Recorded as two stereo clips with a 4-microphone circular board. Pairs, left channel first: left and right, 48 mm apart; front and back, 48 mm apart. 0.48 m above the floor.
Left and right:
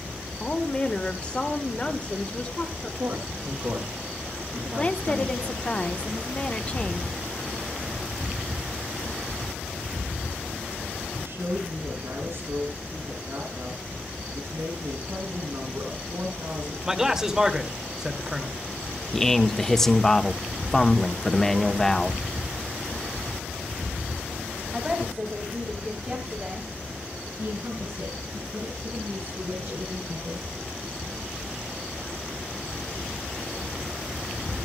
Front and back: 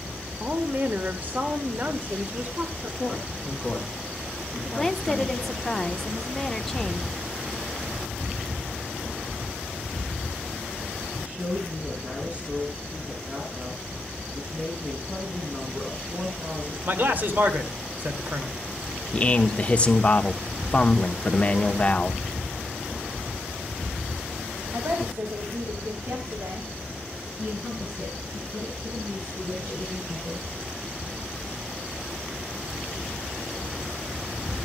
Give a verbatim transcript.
All manner of solemn nonsense was talked before. Glanced at it in surprise, and his manner changed. Showed me a barrel stove that got up, which made me a plunging number of four thousand... My glasses, Margaret, said the colonel. He aimed the hissing bottle, fumbling for the manual valve. I registered that it needed gift yesterday. He encompassed it and put it to the use for which it was intended.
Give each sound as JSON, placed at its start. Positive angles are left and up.
{"t": 0.4, "sound": "a woman speaking", "azimuth_deg": 145, "distance_m": 1.2}
{"t": 3.0, "sound": "a man speaking", "azimuth_deg": -110, "distance_m": 2.5}
{"t": 4.7, "sound": "a woman speaking", "azimuth_deg": 75, "distance_m": 0.8}
{"t": 11.2, "sound": "a woman speaking", "azimuth_deg": -120, "distance_m": 8.0}
{"t": 16.9, "sound": "a man speaking", "azimuth_deg": -165, "distance_m": 1.6}
{"t": 19.1, "sound": "a man speaking", "azimuth_deg": 20, "distance_m": 0.7}
{"t": 24.7, "sound": "a woman speaking", "azimuth_deg": -165, "distance_m": 3.0}
{"t": 27.4, "sound": "a woman speaking", "azimuth_deg": -135, "distance_m": 6.0}